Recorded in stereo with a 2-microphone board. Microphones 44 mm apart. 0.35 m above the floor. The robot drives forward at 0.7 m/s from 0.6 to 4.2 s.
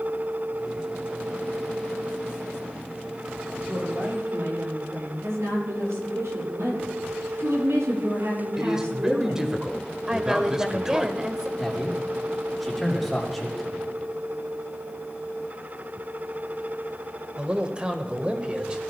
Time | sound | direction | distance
3.7 | a woman speaking | 85° right | 7.5 m
8.6 | a man speaking | 15° right (ahead or behind) | 1.0 m
10.1 | a woman speaking | 15° right (ahead or behind) | 1.0 m
11.6 | a man speaking | centre (ahead or behind) | 5 m
17.4 | a man speaking | 25° right (ahead or behind) | 1.7 m